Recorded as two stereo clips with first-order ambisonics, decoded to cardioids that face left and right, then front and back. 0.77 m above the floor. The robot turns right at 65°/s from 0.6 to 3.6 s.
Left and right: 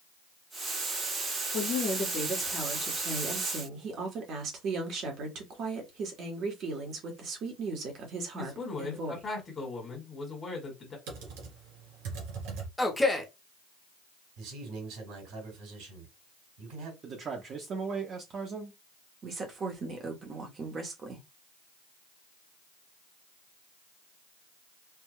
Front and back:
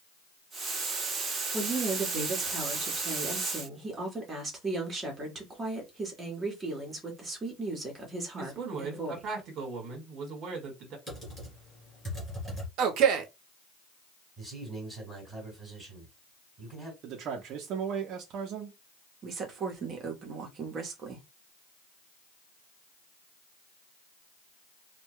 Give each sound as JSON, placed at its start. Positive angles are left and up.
{"t": 1.5, "sound": "a woman speaking", "azimuth_deg": 110, "distance_m": 1.1}
{"t": 8.3, "sound": "a man speaking", "azimuth_deg": 155, "distance_m": 1.4}
{"t": 11.1, "sound": "typing on a keyboard", "azimuth_deg": -90, "distance_m": 2.0}
{"t": 12.8, "sound": "a man speaking", "azimuth_deg": 175, "distance_m": 0.8}
{"t": 14.4, "sound": "a man speaking", "azimuth_deg": -90, "distance_m": 3.0}
{"t": 17.0, "sound": "a man speaking", "azimuth_deg": -145, "distance_m": 0.6}
{"t": 19.2, "sound": "a woman speaking", "azimuth_deg": -140, "distance_m": 0.9}